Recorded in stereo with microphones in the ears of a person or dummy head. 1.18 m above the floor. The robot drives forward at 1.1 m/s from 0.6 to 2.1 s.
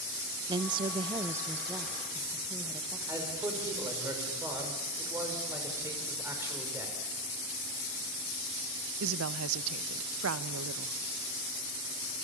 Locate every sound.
0.5 s a woman speaking: 25° right (ahead or behind), 0.5 m; by 3.0 s 10° right (ahead or behind), 1.6 m
3.1 s a man speaking: 10° right (ahead or behind), 5 m
9.0 s a woman speaking: 75° right (ahead or behind), 0.9 m